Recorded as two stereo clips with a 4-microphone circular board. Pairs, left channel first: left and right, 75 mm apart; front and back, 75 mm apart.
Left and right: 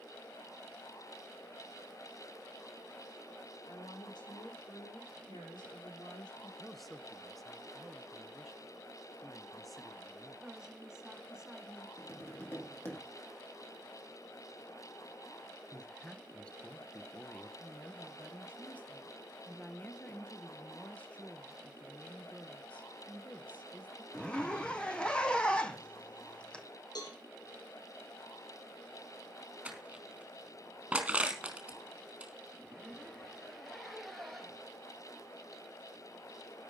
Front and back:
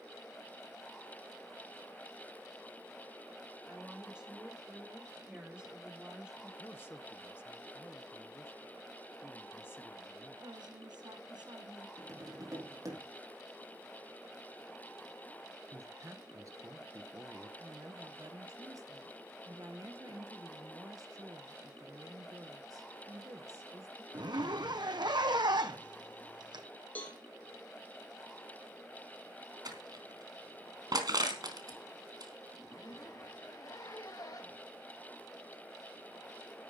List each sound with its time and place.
3.7 s a woman speaking: 100° left, 7 m
6.6 s a man speaking: 5° left, 1.1 m
10.4 s a woman speaking: 175° right, 7 m
12.0 s tapping: 145° left, 5.5 m
15.7 s a man speaking: 165° left, 1.8 m
17.6 s a woman speaking: 160° left, 2.5 m
24.1 s a zipper: 165° left, 1.3 m
26.9 s a cowbell: 65° left, 4.5 m
29.6 s crushing: 165° right, 4 m
32.6 s a zipper: straight ahead, 3 m